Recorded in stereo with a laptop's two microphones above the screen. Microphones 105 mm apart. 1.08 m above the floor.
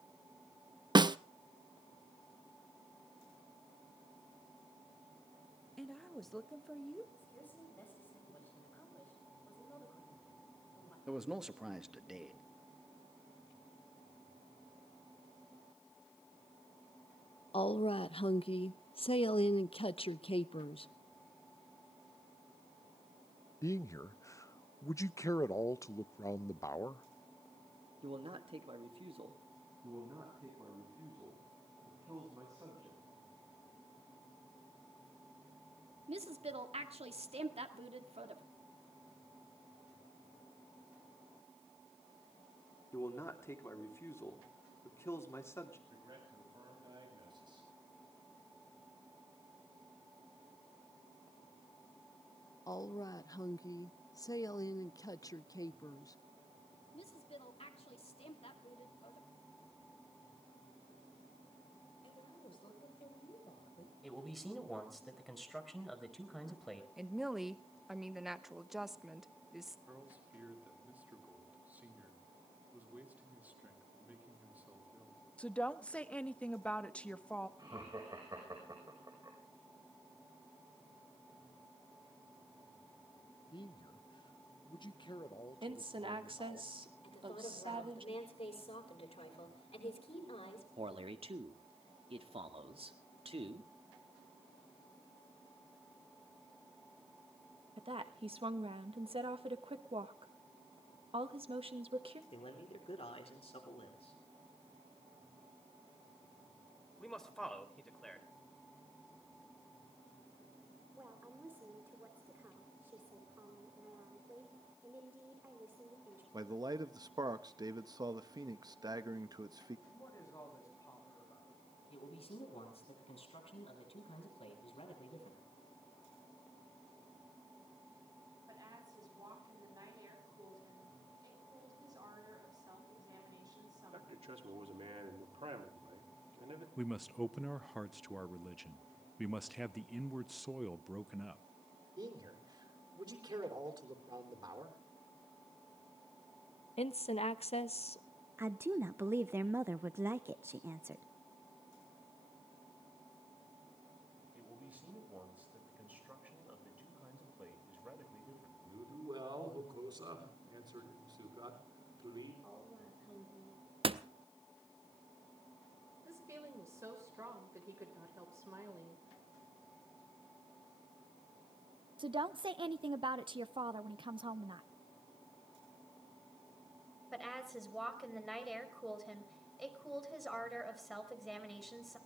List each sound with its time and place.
0.9 s a snare drum: 45° right (ahead or behind), 0.6 m
5.8 s a woman speaking: 5° left (ahead or behind), 0.8 m
7.2 s a woman speaking: 15° left (ahead or behind), 7.5 m
11.1 s a man speaking: 5° right (ahead or behind), 1.2 m
17.5 s a woman speaking: 65° left (ahead or behind), 0.8 m
23.6 s a man speaking: 30° left (ahead or behind), 0.5 m
28.0 s a man speaking: 65° right (ahead or behind), 2.5 m
29.8 s a man speaking: 30° right (ahead or behind), 6.5 m
36.1 s a woman speaking: 80° right, 1.8 m
42.9 s a man speaking: 25° left (ahead or behind), 3.5 m
45.9 s a man speaking: 45° right (ahead or behind), 8 m
52.7 s a woman speaking: 35° left (ahead or behind), 0.5 m
56.9 s a woman speaking: 75° left (ahead or behind), 3 m
62.0 s a woman speaking: 60° left (ahead or behind), 4.5 m
64.0 s a man speaking: centre (ahead or behind), 4.5 m
67.0 s a woman speaking: 5° right (ahead or behind), 0.9 m
69.9 s a man speaking: 15° right (ahead or behind), 2 m
75.4 s a woman speaking: 10° left (ahead or behind), 1.3 m
77.6 s laughter: 35° right (ahead or behind), 5.5 m
83.5 s a man speaking: 50° left (ahead or behind), 1.2 m
85.6 s a woman speaking: 60° right (ahead or behind), 2.5 m
87.0 s a woman speaking: 80° left, 5 m
90.8 s a man speaking: 65° right (ahead or behind), 1.9 m
97.8 s a woman speaking: 65° right (ahead or behind), 1.7 m
102.3 s a man speaking: 70° left (ahead or behind), 4 m
107.0 s a man speaking: 5° left (ahead or behind), 3.5 m
111.0 s a woman speaking: 30° right (ahead or behind), 2.5 m
116.3 s a man speaking: 40° right (ahead or behind), 1.2 m
119.9 s a man speaking: 30° left (ahead or behind), 8 m
121.9 s a man speaking: 75° left (ahead or behind), 8.5 m
128.5 s a woman speaking: 40° right (ahead or behind), 9.5 m
133.9 s a man speaking: 75° right (ahead or behind), 3.5 m
136.8 s a man speaking: centre (ahead or behind), 0.5 m
142.0 s a man speaking: 45° right (ahead or behind), 3 m
146.8 s a woman speaking: 80° left, 0.8 m
148.4 s a woman speaking: 25° right (ahead or behind), 0.7 m
154.3 s a man speaking: 15° right (ahead or behind), 5.5 m
158.7 s a man speaking: 45° right (ahead or behind), 4 m
162.4 s a woman speaking: 10° right (ahead or behind), 4.5 m
163.8 s a door slam: 65° right (ahead or behind), 0.7 m
166.1 s a woman speaking: 30° right (ahead or behind), 4.5 m
172.0 s a woman speaking: 55° right (ahead or behind), 0.7 m
177.1 s a woman speaking: centre (ahead or behind), 4.5 m